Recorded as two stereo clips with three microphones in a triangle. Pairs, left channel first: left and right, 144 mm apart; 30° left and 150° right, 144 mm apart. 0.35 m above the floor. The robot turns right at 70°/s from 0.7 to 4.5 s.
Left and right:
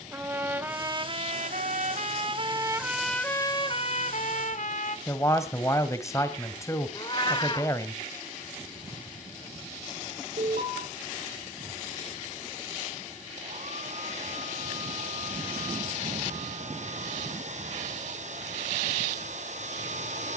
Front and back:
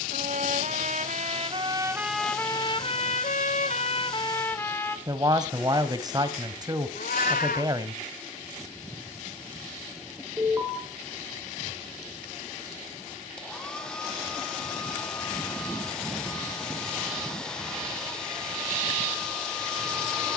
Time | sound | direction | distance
0.1 | a trumpet | 165° right | 1.2 m
5.1 | a man speaking | 155° left | 2.0 m
7.0 | a cat meowing | 35° left | 1.5 m
10.4 | an alarm | 75° right | 4 m
13.4 | a hair dryer | 55° right | 2 m